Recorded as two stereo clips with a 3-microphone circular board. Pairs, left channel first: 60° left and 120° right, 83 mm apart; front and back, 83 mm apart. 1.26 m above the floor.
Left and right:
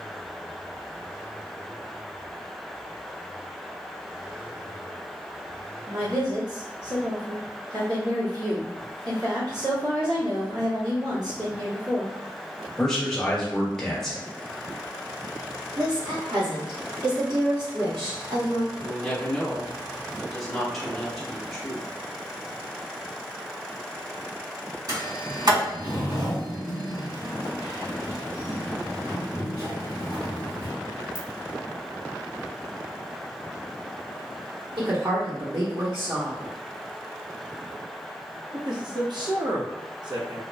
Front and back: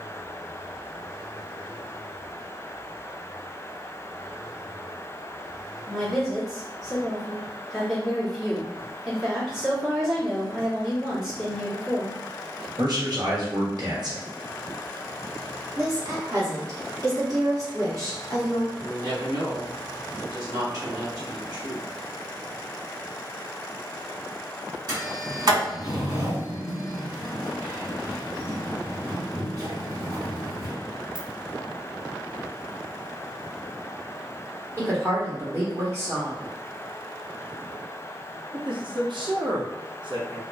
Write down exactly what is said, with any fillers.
My visits, some of them, have been very few. In fact, so far as I know, I have only once been here before. Mercer's eyes were dancing. This, at present, is the dearest wish of your... We never know. It does not turn out to be true. He could hardly believe what he saw. This is absurd, said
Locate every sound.
5.9 s a woman speaking: 90° right, 1.5 m
12.8 s a man speaking: 145° left, 1.0 m
15.8 s a woman speaking: 135° right, 1.2 m
18.8 s a woman speaking: 145° left, 1.2 m
24.9 s a sliding door: 150° right, 1.8 m
31.1 s a ringtone: 105° left, 0.9 m
34.8 s a woman speaking: 120° right, 1.6 m
38.5 s a man speaking: 155° right, 0.8 m